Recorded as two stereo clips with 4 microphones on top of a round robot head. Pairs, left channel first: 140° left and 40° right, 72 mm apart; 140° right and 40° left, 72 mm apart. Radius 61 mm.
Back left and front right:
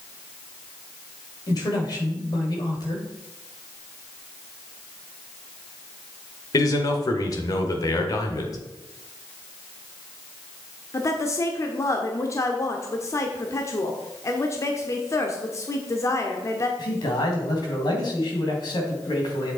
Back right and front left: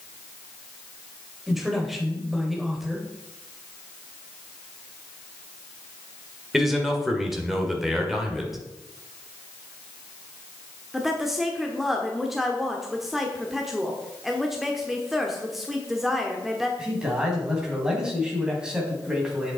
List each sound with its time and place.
1.5 s a man speaking: 125° left, 3 m
6.5 s a man speaking: 125° left, 2 m
10.9 s a woman speaking: 125° left, 1.2 m
16.8 s a man speaking: 120° left, 3 m